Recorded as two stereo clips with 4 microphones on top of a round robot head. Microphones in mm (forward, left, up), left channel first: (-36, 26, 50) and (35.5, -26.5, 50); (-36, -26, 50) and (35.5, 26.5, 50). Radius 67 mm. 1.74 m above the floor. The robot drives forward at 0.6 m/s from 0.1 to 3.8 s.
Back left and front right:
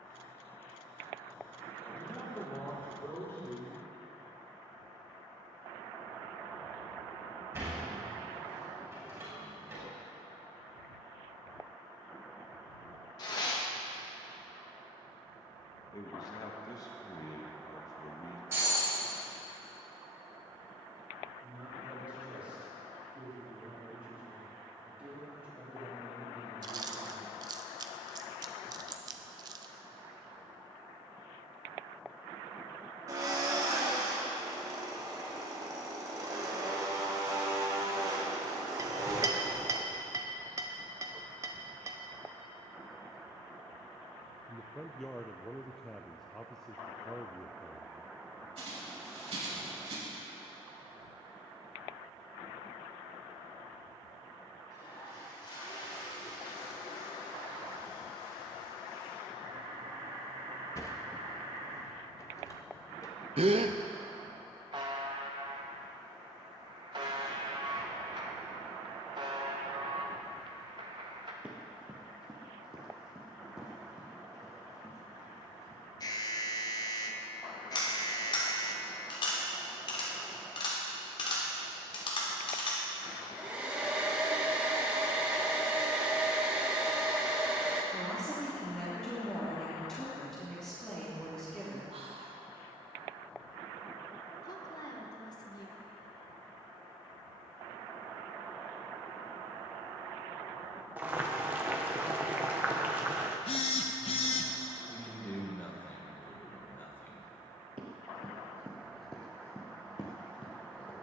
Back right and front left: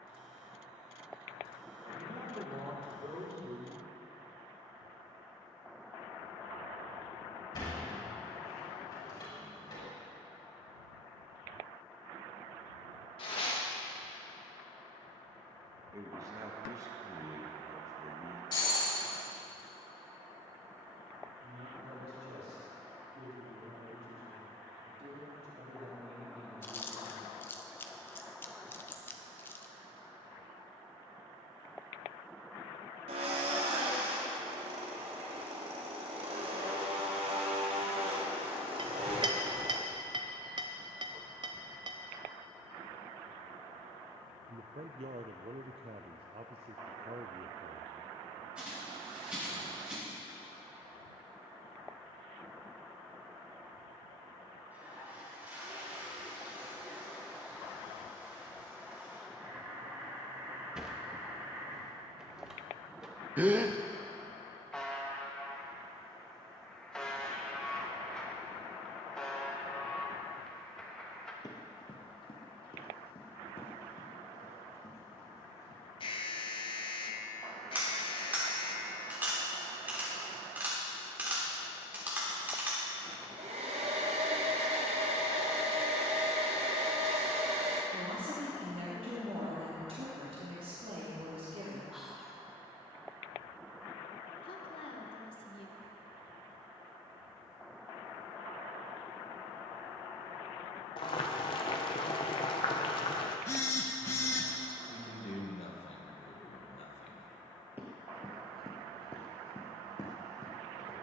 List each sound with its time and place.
1.8 s a man speaking: 70° left, 5 m; by 3.9 s 85° left, 5 m
7.5 s a sliding door: 100° right, 7 m
13.2 s tearing paper: 170° right, 2.5 m
15.9 s a man speaking: 95° left, 1.8 m
18.5 s breaking glass: 100° right, 6 m
21.4 s a man speaking: 40° left, 5.5 m
26.6 s chewing: 80° right, 0.6 m
33.1 s a drill: 20° left, 2.5 m
38.8 s a clink: 10° left, 0.7 m
44.5 s a man speaking: 60° left, 0.5 m
48.6 s a bird: 45° right, 6.5 m
54.7 s a toilet flushing: 110° left, 6.5 m
59.3 s boiling: 30° right, 4 m
60.8 s a sliding door: 115° left, 0.6 m
63.4 s a gasp: 35° right, 0.5 m
64.7 s a buzzer: 65° right, 1.2 m
71.4 s running footsteps: 110° right, 2 m; by 75.8 s 120° right, 7 m
76.0 s an alarm: 170° right, 1.4 m
77.8 s cutlery clinking: 110° left, 3 m
83.1 s a hair dryer: 40° left, 1.8 m
87.9 s a woman speaking: 60° left, 3.5 m
91.9 s whispering: 50° right, 2.5 m
94.4 s a woman speaking: 170° right, 2 m
101.0 s boiling: 110° right, 1.2 m
103.5 s a phone buzzing: 155° left, 0.9 m
104.9 s a man speaking: 145° right, 2.5 m
107.8 s running footsteps: 25° right, 2 m; by 110.9 s 170° left, 2.5 m